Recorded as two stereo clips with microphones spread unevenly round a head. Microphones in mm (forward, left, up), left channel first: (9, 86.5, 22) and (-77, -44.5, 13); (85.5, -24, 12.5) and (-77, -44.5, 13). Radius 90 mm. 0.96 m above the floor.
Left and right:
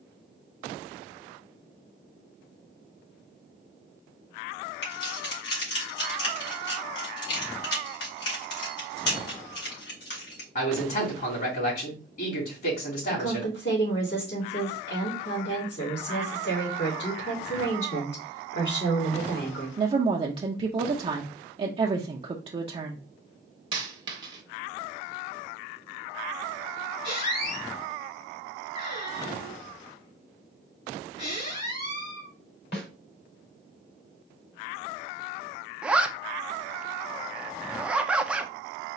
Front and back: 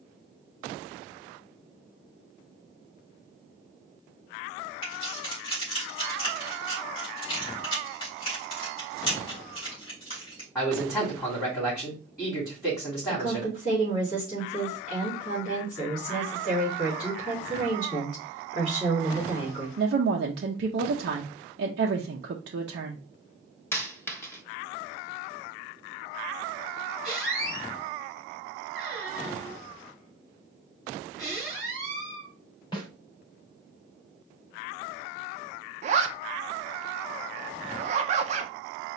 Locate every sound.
4.8 s keys jangling: 70° left, 2 m
10.6 s a man speaking: 85° left, 2.5 m
13.1 s a woman speaking: 50° left, 2 m
19.8 s a woman speaking: 175° right, 0.6 m
23.7 s a dropped coin: 65° right, 0.9 m
27.0 s a squeak: 95° left, 2 m
32.7 s a snare drum: 75° left, 3 m
35.8 s a zipper: 160° left, 0.6 m